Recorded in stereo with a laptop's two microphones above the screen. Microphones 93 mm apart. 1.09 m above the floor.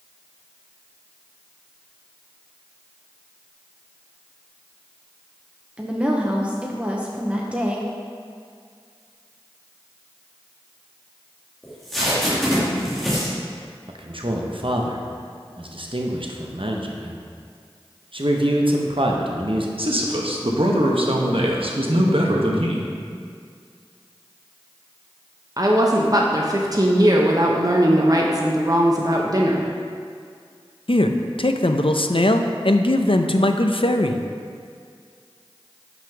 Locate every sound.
5.8 s a woman speaking: 10° right (ahead or behind), 0.8 m
11.6 s tape being pulled: centre (ahead or behind), 1.8 m
13.9 s a man speaking: 60° right (ahead or behind), 0.7 m
19.8 s a man speaking: 65° right (ahead or behind), 1.2 m
25.6 s a woman speaking: 40° right (ahead or behind), 0.8 m
30.9 s a man speaking: 65° left (ahead or behind), 0.5 m